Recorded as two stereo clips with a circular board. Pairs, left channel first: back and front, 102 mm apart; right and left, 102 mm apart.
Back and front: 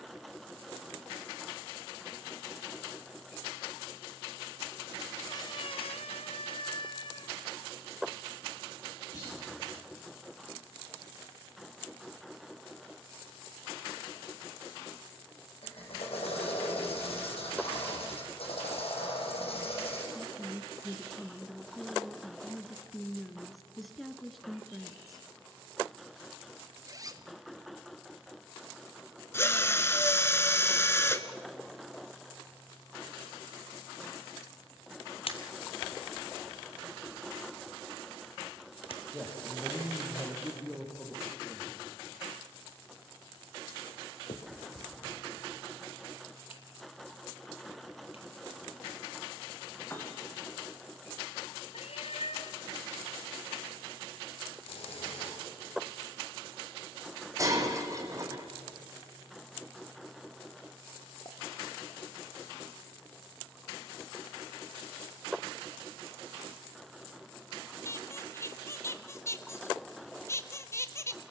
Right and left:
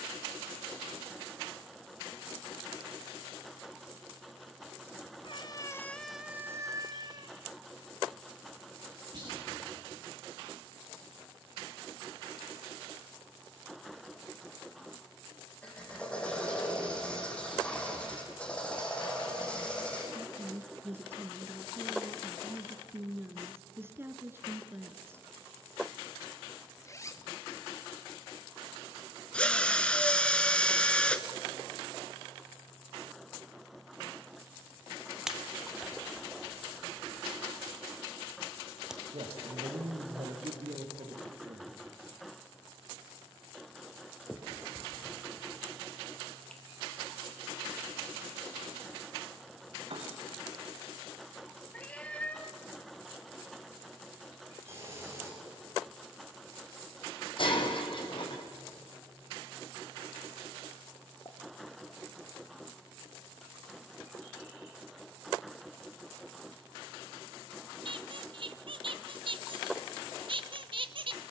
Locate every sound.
5.2 s a cat meowing: 125° right, 1.0 m; by 7.4 s 135° left, 1.6 m
9.1 s a clunk: 135° left, 8 m
15.6 s a drill: 170° right, 4.5 m
20.1 s a woman speaking: 90° left, 1.1 m
26.9 s a zipper: 40° right, 1.0 m
29.3 s a drill: 155° right, 1.1 m
35.3 s a pop: 175° left, 1.8 m
39.1 s a man speaking: 100° left, 4.5 m
44.3 s a finger snap: 170° right, 2.5 m
49.9 s a piano: 110° left, 2.5 m
51.7 s a cat meowing: 165° right, 1.5 m
54.6 s a hiss: 155° left, 8 m
57.4 s breaking glass: 55° right, 3 m
61.2 s a pop: 135° right, 3 m
67.8 s a squeak: 120° left, 0.9 m